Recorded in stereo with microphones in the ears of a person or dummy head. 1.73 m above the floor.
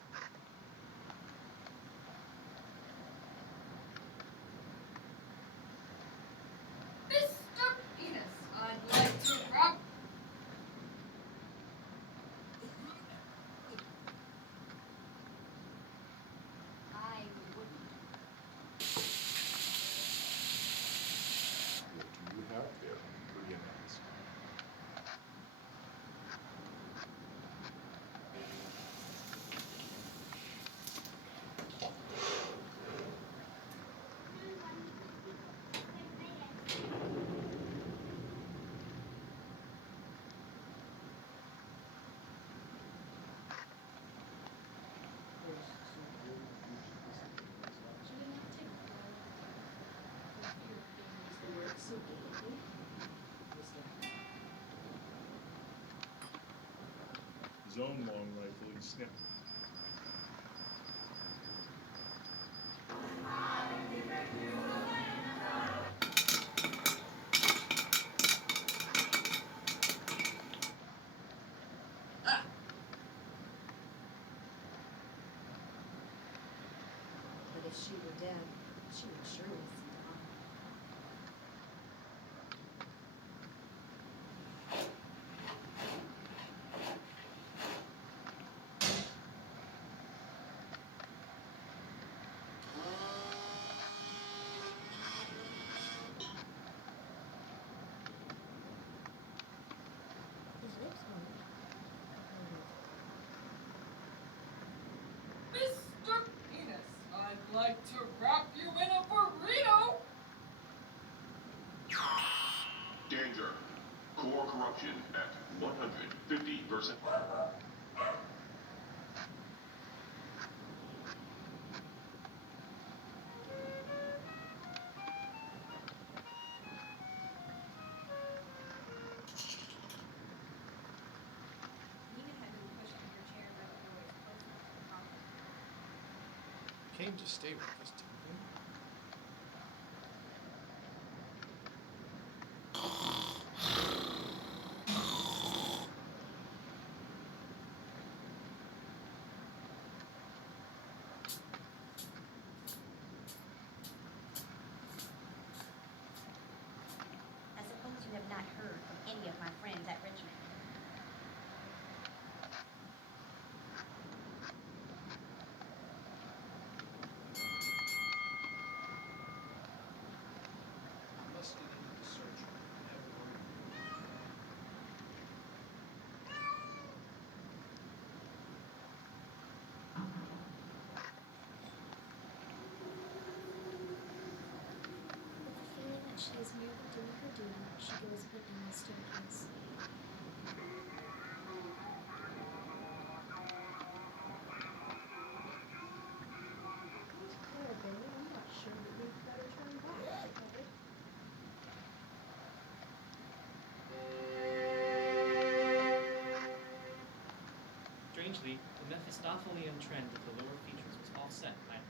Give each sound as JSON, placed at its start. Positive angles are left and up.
{"t": 7.1, "sound": "a shout", "side_deg": 70, "distance_m": 2.5}
{"t": 8.9, "sound": "a squeak", "side_deg": 55, "distance_m": 2.5}
{"t": 12.6, "sound": "a cough", "side_deg": 50, "distance_m": 1.6}
{"t": 16.9, "sound": "a woman speaking", "side_deg": 50, "distance_m": 1.3}
{"t": 18.8, "sound": "frying", "side_deg": -50, "distance_m": 0.6}
{"t": 21.9, "sound": "a man speaking", "side_deg": -75, "distance_m": 0.9}
{"t": 28.3, "sound": "breathing", "side_deg": -35, "distance_m": 1.9}
{"t": 34.2, "sound": "a child speaking", "side_deg": -50, "distance_m": 1.7}
{"t": 36.7, "sound": "an explosion", "side_deg": 15, "distance_m": 1.2}
{"t": 45.4, "sound": "a man speaking", "side_deg": 75, "distance_m": 1.3}
{"t": 48.0, "sound": "a woman speaking", "side_deg": -55, "distance_m": 1.9}
{"t": 51.2, "sound": "a woman speaking", "side_deg": 45, "distance_m": 0.8}
{"t": 54.0, "sound": "a guitar", "side_deg": -60, "distance_m": 1.3}
{"t": 56.2, "sound": "a chime", "side_deg": -65, "distance_m": 3.0}
{"t": 57.6, "sound": "a man speaking", "side_deg": 45, "distance_m": 0.7}
{"t": 59.2, "sound": "an alarm clock", "side_deg": 40, "distance_m": 3.0}
{"t": 62.9, "sound": "singing", "side_deg": 10, "distance_m": 0.8}
{"t": 66.0, "sound": "a pop", "side_deg": 0, "distance_m": 0.6}
{"t": 72.2, "sound": "a shout", "side_deg": -75, "distance_m": 2.0}
{"t": 77.5, "sound": "a woman speaking", "side_deg": 60, "distance_m": 1.4}
{"t": 84.2, "sound": "a drawer", "side_deg": 50, "distance_m": 1.7}
{"t": 88.8, "sound": "a gunshot", "side_deg": -85, "distance_m": 1.5}
{"t": 92.6, "sound": "a blender", "side_deg": -70, "distance_m": 1.4}
{"t": 96.2, "sound": "a cowbell", "side_deg": -5, "distance_m": 0.5}
{"t": 100.6, "sound": "a woman speaking", "side_deg": 70, "distance_m": 0.5}
{"t": 105.5, "sound": "a shout", "side_deg": -65, "distance_m": 2.0}
{"t": 111.9, "sound": "an alarm", "side_deg": 75, "distance_m": 2.0}
{"t": 117.0, "sound": "a shout", "side_deg": 35, "distance_m": 1.1}
{"t": 123.3, "sound": "a flute", "side_deg": 85, "distance_m": 0.5}
{"t": 129.3, "sound": "a rattle", "side_deg": 25, "distance_m": 1.6}
{"t": 132.1, "sound": "a woman speaking", "side_deg": -60, "distance_m": 2.0}
{"t": 136.8, "sound": "a man speaking", "side_deg": -70, "distance_m": 0.6}
{"t": 142.7, "sound": "snoring", "side_deg": 0, "distance_m": 0.7}
{"t": 144.9, "sound": "a gunshot", "side_deg": 40, "distance_m": 2.0}
{"t": 151.3, "sound": "a dropped coin", "side_deg": 60, "distance_m": 2.0}
{"t": 157.6, "sound": "a woman speaking", "side_deg": 5, "distance_m": 1.0}
{"t": 167.3, "sound": "a bell", "side_deg": 55, "distance_m": 2.5}
{"t": 171.2, "sound": "a man speaking", "side_deg": 80, "distance_m": 2.5}
{"t": 173.7, "sound": "a cat meowing", "side_deg": 60, "distance_m": 2.5}
{"t": 179.9, "sound": "a running tap", "side_deg": 35, "distance_m": 1.4}
{"t": 185.4, "sound": "a woman speaking", "side_deg": 60, "distance_m": 0.9}
{"t": 190.5, "sound": "singing", "side_deg": 65, "distance_m": 2.5}
{"t": 197.1, "sound": "a woman speaking", "side_deg": 65, "distance_m": 0.8}
{"t": 199.7, "sound": "a zipper", "side_deg": 5, "distance_m": 1.0}
{"t": 203.9, "sound": "a violin", "side_deg": -50, "distance_m": 2.5}
{"t": 208.1, "sound": "a man speaking", "side_deg": -45, "distance_m": 1.4}